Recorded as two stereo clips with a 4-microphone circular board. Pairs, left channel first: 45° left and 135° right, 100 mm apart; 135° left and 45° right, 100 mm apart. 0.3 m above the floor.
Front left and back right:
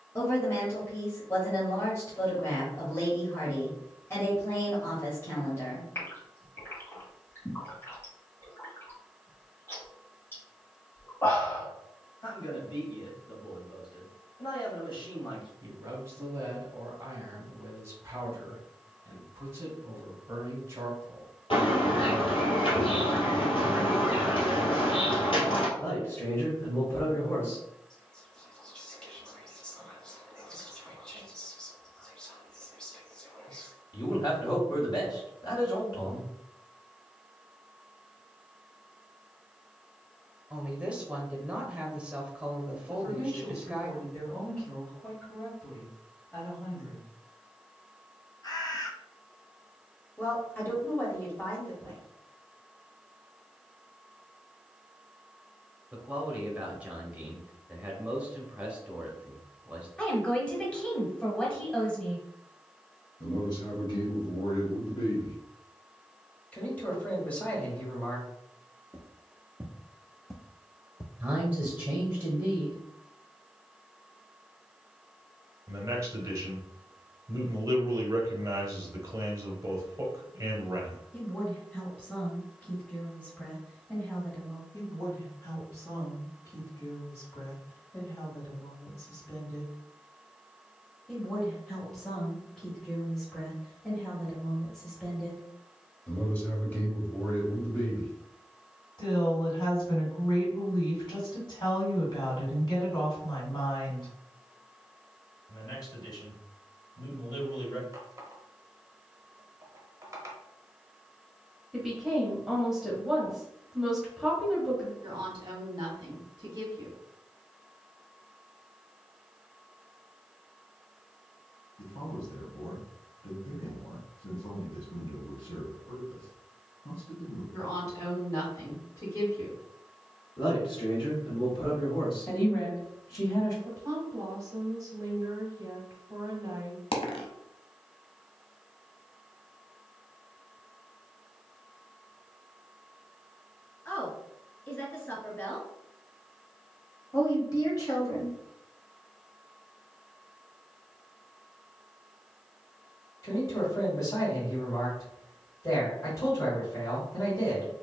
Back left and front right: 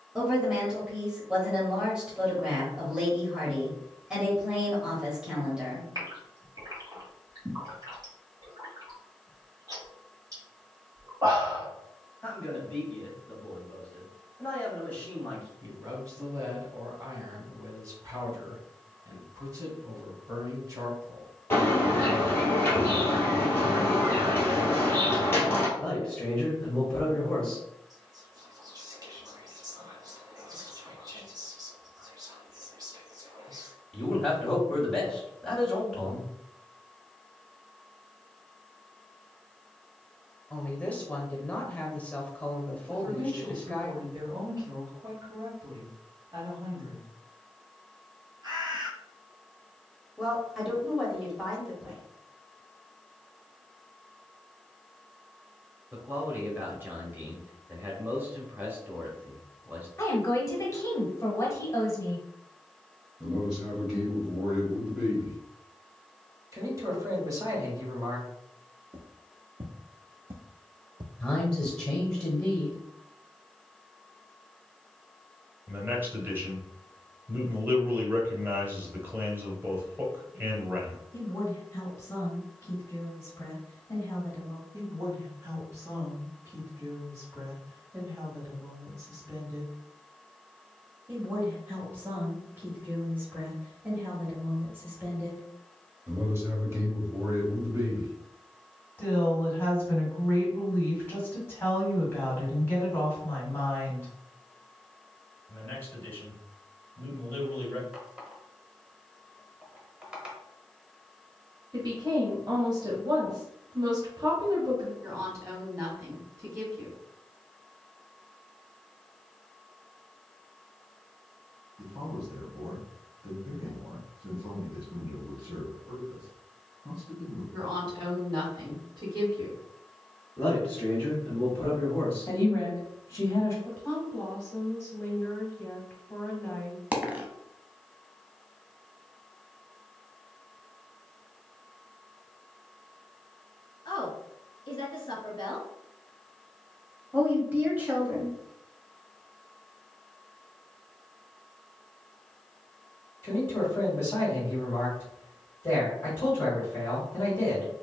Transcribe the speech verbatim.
Over the mantelpiece was an enlarged photograph of Lady Hardy and a plain office calendar. "I'm gonna beat you," the boy boasted, "and I haven't a machine like you." He rubs the lead or iron with his powder and puts it over burning charcoal. "Light, stranger, and we'll put up your horse." "You will have to hope for the best. That is all, Tom." Only this one did not have the self-colorable foliage to disguise. The provincial people eat their own kills quite correctly, at a hundred. Well, I don't know whether you'd find the place. The quality about John Dene that had most impressed Dorothy was, "I am going to the king for what he owes me." The Lotus Aberdeen was awarded with the baby. Turning to a friend beside him, he remarked, "Times has changed indeed." In the next edition, Newton liberally recognizes the claims of both Hook and Wren. It would help some. Keith drew in his breath and held it a moment. It would help some. Keith drew in his breath and held it a moment suspended. It would help some. Keith drew in his breath and held it a moment suspended. The Lotus Aberdeen was awarded with the baby. Still, it has been a great relief just to tell you about it and get it off my mind. In the next edition, Newton liberally rec- It became, almost at once, the most popular book of... Your aunt owned nothing to give you. It follows, therefore, that furthermore, since only this window would serve a purpose, must have been moved. Your aunt owned nothing to give you. Light, stranger, and we'll put up your horse. And he read, she had a... The plum blossoms linger yet for a night. Oh, is that the supper bell? Oh, you dear children. Turning to a friend beside him, he remarked, "There, I told you I would fail, and I did."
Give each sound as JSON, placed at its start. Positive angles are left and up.
{"t": 0.1, "sound": "a woman speaking", "azimuth_deg": 25, "distance_m": 1.3}
{"t": 6.0, "sound": "a gasp", "azimuth_deg": -10, "distance_m": 1.9}
{"t": 12.2, "sound": "a man speaking", "azimuth_deg": 60, "distance_m": 1.6}
{"t": 15.6, "sound": "a man speaking", "azimuth_deg": -85, "distance_m": 1.4}
{"t": 21.5, "sound": "a bird", "azimuth_deg": 70, "distance_m": 1.4}
{"t": 25.8, "sound": "a man speaking", "azimuth_deg": 65, "distance_m": 1.3}
{"t": 27.9, "sound": "whispering", "azimuth_deg": -30, "distance_m": 1.3}
{"t": 33.9, "sound": "a man speaking", "azimuth_deg": 50, "distance_m": 2.0}
{"t": 40.5, "sound": "a woman speaking", "azimuth_deg": 175, "distance_m": 0.9}
{"t": 42.9, "sound": "a woman speaking", "azimuth_deg": -30, "distance_m": 1.6}
{"t": 48.4, "sound": "a bird", "azimuth_deg": -5, "distance_m": 1.6}
{"t": 50.2, "sound": "a woman speaking", "azimuth_deg": 30, "distance_m": 1.2}
{"t": 55.9, "sound": "a man speaking", "azimuth_deg": -80, "distance_m": 1.0}
{"t": 60.0, "sound": "a woman speaking", "azimuth_deg": 115, "distance_m": 1.3}
{"t": 63.2, "sound": "a man speaking", "azimuth_deg": 35, "distance_m": 1.5}
{"t": 66.5, "sound": "a man speaking", "azimuth_deg": -20, "distance_m": 1.3}
{"t": 68.9, "sound": "footsteps", "azimuth_deg": -65, "distance_m": 1.5}
{"t": 71.2, "sound": "a man speaking", "azimuth_deg": -160, "distance_m": 1.0}
{"t": 75.7, "sound": "a man speaking", "azimuth_deg": -100, "distance_m": 1.2}
{"t": 81.1, "sound": "a woman speaking", "azimuth_deg": 105, "distance_m": 1.6}
{"t": 84.7, "sound": "a woman speaking", "azimuth_deg": 0, "distance_m": 2.0}
{"t": 91.1, "sound": "a woman speaking", "azimuth_deg": -35, "distance_m": 1.5}
{"t": 96.1, "sound": "a man speaking", "azimuth_deg": -15, "distance_m": 1.7}
{"t": 99.0, "sound": "a woman speaking", "azimuth_deg": 70, "distance_m": 2.0}
{"t": 105.5, "sound": "a man speaking", "azimuth_deg": 70, "distance_m": 2.0}
{"t": 107.9, "sound": "a running tap", "azimuth_deg": -115, "distance_m": 0.9}
{"t": 111.7, "sound": "a woman speaking", "azimuth_deg": -50, "distance_m": 1.2}
{"t": 115.0, "sound": "a woman speaking", "azimuth_deg": -100, "distance_m": 1.9}
{"t": 121.8, "sound": "a man speaking", "azimuth_deg": 30, "distance_m": 1.6}
{"t": 127.5, "sound": "a woman speaking", "azimuth_deg": -10, "distance_m": 2.0}
{"t": 130.4, "sound": "a man speaking", "azimuth_deg": 60, "distance_m": 1.6}
{"t": 132.3, "sound": "a woman speaking", "azimuth_deg": 90, "distance_m": 1.5}
{"t": 133.7, "sound": "a woman speaking", "azimuth_deg": -155, "distance_m": 1.0}
{"t": 136.9, "sound": "a dropped coin", "azimuth_deg": 30, "distance_m": 0.7}
{"t": 143.8, "sound": "a woman speaking", "azimuth_deg": 105, "distance_m": 1.6}
{"t": 147.1, "sound": "a woman speaking", "azimuth_deg": 20, "distance_m": 1.5}
{"t": 153.2, "sound": "a man speaking", "azimuth_deg": 80, "distance_m": 1.6}